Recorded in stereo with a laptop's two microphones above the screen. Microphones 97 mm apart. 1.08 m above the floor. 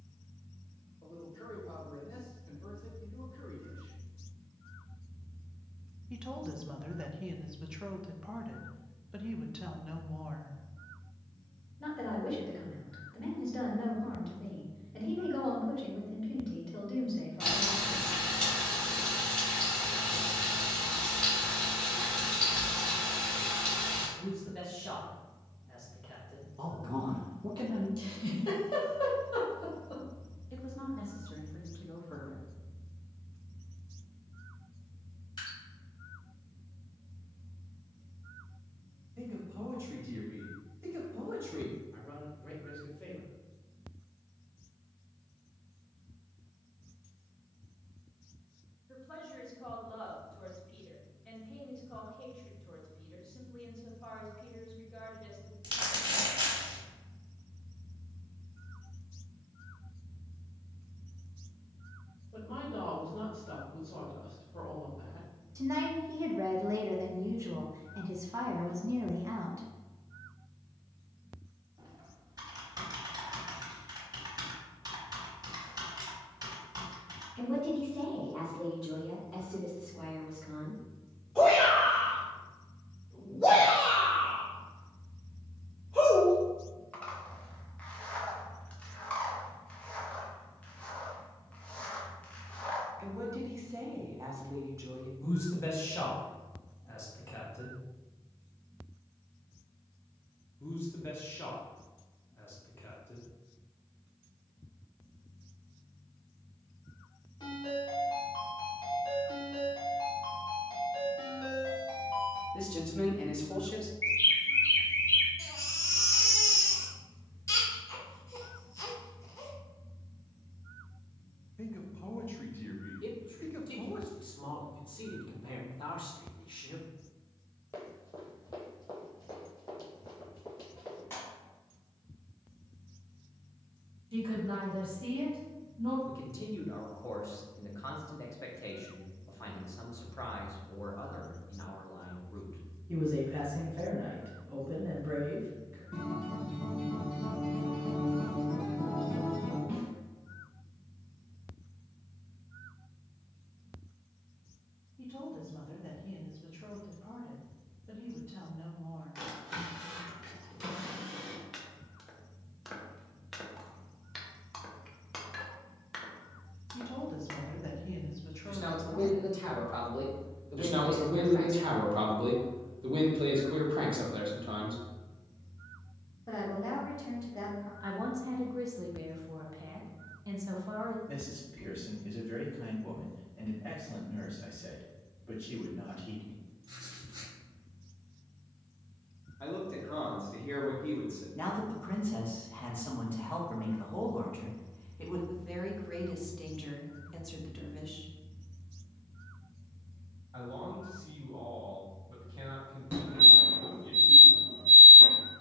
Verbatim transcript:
A little curry powder in this converts it into a curry dish. He told his mother that he and his betrothed had parted, but he would tell no more. Not that I wish it to come out. The man has done no harm to me, and he may go on pushing with impunity till doomsday follows his trail. Who's the best shot? Asked the captain. All gone. What can I... It was not necessary for him to go further. Think of poetry, dearie. Think of poetry. I run great risk of failure. Her pleasure is called love towards Peter, and pain is called hatred towards Peter, simply insofar as Peter is regarded as the... But my doll was not stuffed with sawdust for all of that. Tonight he had read later than usual, and his fire was nearly out. "And what did he say?" asked Lady Julia, as soon as the squire was gone. Hoo-yah! Woo-yah! Hoo! "And what did he say?" asked Lady Julia. "Who's the best shot?" asked the captain. "Who's the best shot?" asked the captain. This gentleman and his whole ship's... Think of poetry, dearie. It was Think ridiculously small and conceited compared with our stately ship. He could neither see it, nor... We continued our course in the constant expectation of finding some surprise or other in our line of route. He was a passing fair knight, open and brave. He told his mother that he and his betrothed had parted, but he would tell no more. He told his mother that he and his betrothed Just now it's the wind in the tower, probably. The Just now it's the wind in the tower, probably. The wind plays queer pranks up there sometimes. But I will now return to that part. I once had a grizzly bear for a pet, and so far as... Missus Pearson is a very kind woman, and an excellent nurse, I said, but she would not heed me. I looked at Hans to hear what he would say. Now that the princess had someone to help her make the hole larger, it was... The very greatest danger, answered the dervish. I long to see you all, but cannot continue to be put in.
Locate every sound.
1.0 s a man speaking: 40° left (ahead or behind), 1.7 m
6.1 s a woman speaking: 10° right (ahead or behind), 0.6 m
11.8 s a woman speaking: 5° left (ahead or behind), 1.8 m
17.4 s frying: 10° left (ahead or behind), 1.5 m
24.2 s a man speaking: 5° left (ahead or behind), 1.0 m
26.6 s a man speaking: 45° right (ahead or behind), 0.7 m
28.0 s a giggle: 50° left (ahead or behind), 1.1 m
30.5 s a woman speaking: 25° left (ahead or behind), 1.3 m
35.4 s dripping: 50° left (ahead or behind), 2.0 m
39.2 s a man speaking: 25° right (ahead or behind), 0.9 m
41.9 s a man speaking: 15° left (ahead or behind), 0.8 m
48.9 s a woman speaking: 10° left (ahead or behind), 1.5 m
55.6 s crumpling: 55° right (ahead or behind), 1.4 m
62.3 s a woman speaking: 60° left (ahead or behind), 1.1 m
65.5 s a woman speaking: 30° right (ahead or behind), 0.7 m
71.8 s typing on a keyboard: 40° right (ahead or behind), 1.2 m
77.3 s a woman speaking: centre (ahead or behind), 2.0 m
81.3 s a shout: 5° left (ahead or behind), 1.9 m
86.9 s a zipper: 15° left (ahead or behind), 0.9 m
93.0 s a woman speaking: 30° right (ahead or behind), 0.7 m
95.2 s a man speaking: 30° left (ahead or behind), 0.8 m
100.6 s a man speaking: 25° left (ahead or behind), 0.7 m
107.4 s a ringtone: 55° left (ahead or behind), 1.6 m
112.5 s a man speaking: 10° left (ahead or behind), 1.3 m
114.0 s a bird: 25° left (ahead or behind), 0.6 m
115.4 s a baby crying: 30° left (ahead or behind), 0.6 m
121.6 s a man speaking: 20° left (ahead or behind), 0.7 m
123.0 s a man speaking: 55° left (ahead or behind), 1.0 m
127.7 s running footsteps: 25° left (ahead or behind), 1.2 m; by 131.0 s 40° left (ahead or behind), 3 m
131.1 s a pop: 25° left (ahead or behind), 1.5 m
134.1 s a woman speaking: 60° right (ahead or behind), 1.3 m
136.1 s a man speaking: 30° left (ahead or behind), 0.8 m
142.9 s a man speaking: 25° right (ahead or behind), 1.2 m
145.9 s a guitar: 5° right (ahead or behind), 1.9 m
149.7 s a snare drum: 20° right (ahead or behind), 1.4 m
155.0 s a woman speaking: 25° left (ahead or behind), 1.4 m
159.2 s a drawer: 5° left (ahead or behind), 1.6 m
161.5 s chopping: centre (ahead or behind), 0.7 m
166.7 s a woman speaking: 30° left (ahead or behind), 1.1 m
168.5 s a man speaking: 35° left (ahead or behind), 1.4 m
170.6 s a man speaking: 60° right (ahead or behind), 0.9 m
176.3 s a woman speaking: 35° left (ahead or behind), 1.6 m
177.8 s a woman speaking: 35° right (ahead or behind), 0.6 m
181.1 s a man speaking: 25° left (ahead or behind), 1.9 m
186.7 s writing: 45° right (ahead or behind), 1.0 m
189.4 s a man speaking: 15° left (ahead or behind), 0.6 m
191.3 s a man speaking: 20° left (ahead or behind), 1.1 m
195.3 s a woman speaking: centre (ahead or behind), 1.0 m
200.3 s a man speaking: 45° right (ahead or behind), 1.4 m
202.9 s a fire alarm: 15° right (ahead or behind), 1.3 m